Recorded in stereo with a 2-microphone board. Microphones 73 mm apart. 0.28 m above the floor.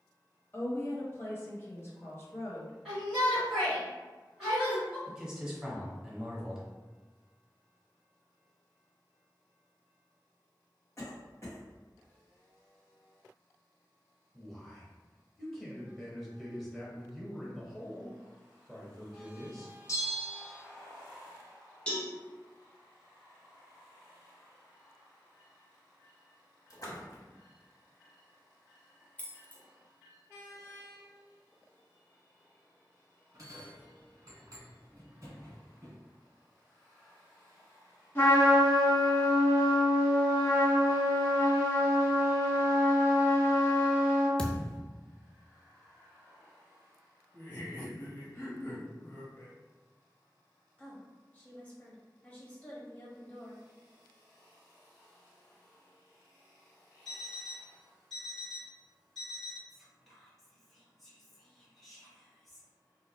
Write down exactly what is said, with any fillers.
Oh, we had a place in King's Cross Road. I'm not afraid! I was... He kissed his frown and marveled. Why, you can't have been as big as that when you were in the hole, cried Virginius.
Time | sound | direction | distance
0.5 | a woman speaking | 30° left (ahead or behind) | 1.2 m
2.9 | a shout | 5° right (ahead or behind) | 2.0 m
5.1 | a man speaking | 10° right (ahead or behind) | 1.1 m
11.0 | a cough | 35° left (ahead or behind) | 1.4 m
14.3 | a man speaking | centre (ahead or behind) | 1.0 m
19.9 | a bell | 45° left (ahead or behind) | 0.9 m
21.9 | a cowbell | 15° left (ahead or behind) | 0.9 m
26.7 | a splash | 55° left (ahead or behind) | 0.9 m
29.2 | keys jangling | 20° left (ahead or behind) | 0.6 m
33.3 | a bell | 45° right (ahead or behind) | 2.0 m
38.1 | a trumpet | 25° left (ahead or behind) | 1.7 m
44.4 | a thud | 10° left (ahead or behind) | 0.6 m
47.3 | laughter | 30° left (ahead or behind) | 0.9 m
50.8 | a woman speaking | 20° left (ahead or behind) | 1.0 m
57.0 | an alarm clock | 5° left (ahead or behind) | 1.5 m
59.7 | whispering | 5° left (ahead or behind) | 1.3 m